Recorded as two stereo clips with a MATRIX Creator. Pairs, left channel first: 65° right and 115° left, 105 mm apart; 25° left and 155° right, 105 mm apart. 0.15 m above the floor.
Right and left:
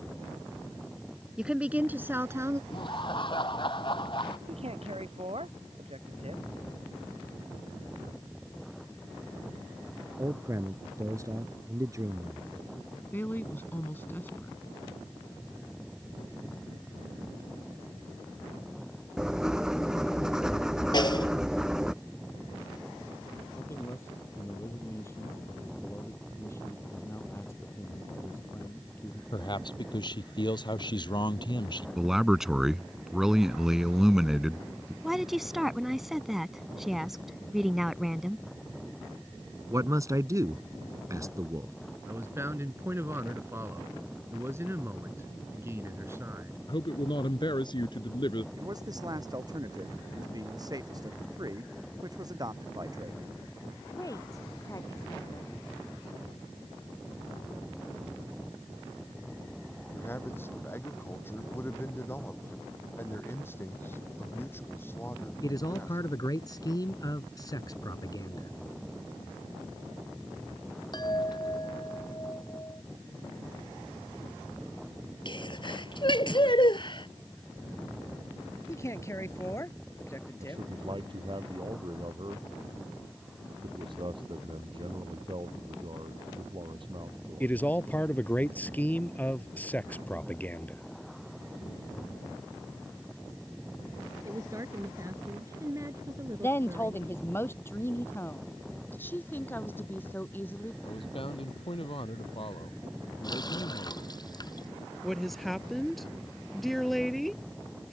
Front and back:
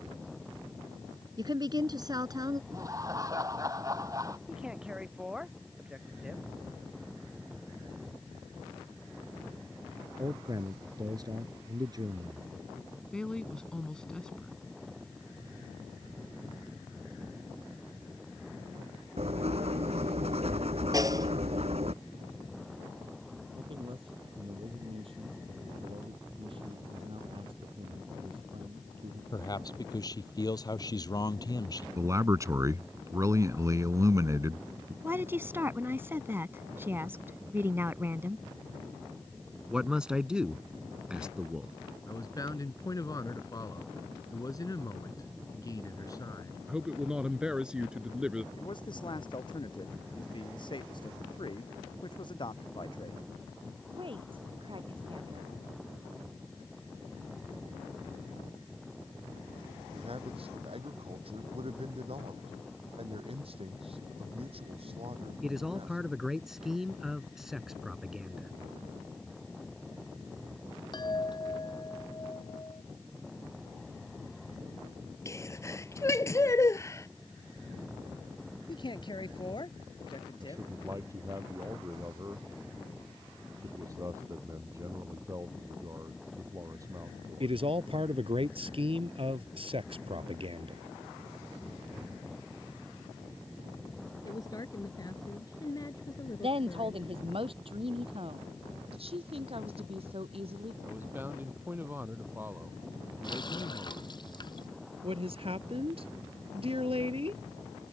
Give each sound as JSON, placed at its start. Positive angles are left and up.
{"t": 1.4, "sound": "a woman speaking", "azimuth_deg": -170}
{"t": 2.7, "sound": "laughter", "azimuth_deg": -105}
{"t": 4.5, "sound": "a man speaking", "azimuth_deg": 120}
{"t": 10.2, "sound": "a man speaking", "azimuth_deg": 165}
{"t": 13.1, "sound": "a woman speaking", "azimuth_deg": -50}
{"t": 19.2, "sound": "writing", "azimuth_deg": -165}
{"t": 20.9, "sound": "a snare drum", "azimuth_deg": -105}
{"t": 23.6, "sound": "a man speaking", "azimuth_deg": -130}
{"t": 29.3, "sound": "a man speaking", "azimuth_deg": -30}
{"t": 32.0, "sound": "a man speaking", "azimuth_deg": -165}
{"t": 35.0, "sound": "a woman speaking", "azimuth_deg": -165}
{"t": 39.7, "sound": "a man speaking", "azimuth_deg": 125}
{"t": 42.1, "sound": "a man speaking", "azimuth_deg": 60}
{"t": 46.7, "sound": "a man speaking", "azimuth_deg": -80}
{"t": 48.5, "sound": "a man speaking", "azimuth_deg": 60}
{"t": 53.9, "sound": "a woman speaking", "azimuth_deg": -125}
{"t": 59.9, "sound": "a man speaking", "azimuth_deg": -135}
{"t": 65.4, "sound": "a man speaking", "azimuth_deg": -75}
{"t": 70.9, "sound": "a chime", "azimuth_deg": -25}
{"t": 75.2, "sound": "a sneeze", "azimuth_deg": -35}
{"t": 78.7, "sound": "a man speaking", "azimuth_deg": -10}
{"t": 80.4, "sound": "a man speaking", "azimuth_deg": 145}
{"t": 87.4, "sound": "a man speaking", "azimuth_deg": -140}
{"t": 94.2, "sound": "a woman speaking", "azimuth_deg": 60}
{"t": 96.4, "sound": "a woman speaking", "azimuth_deg": -135}
{"t": 98.9, "sound": "a woman speaking", "azimuth_deg": -140}
{"t": 100.8, "sound": "a man speaking", "azimuth_deg": -90}
{"t": 103.2, "sound": "a running tap", "azimuth_deg": -20}
{"t": 105.0, "sound": "a woman speaking", "azimuth_deg": -155}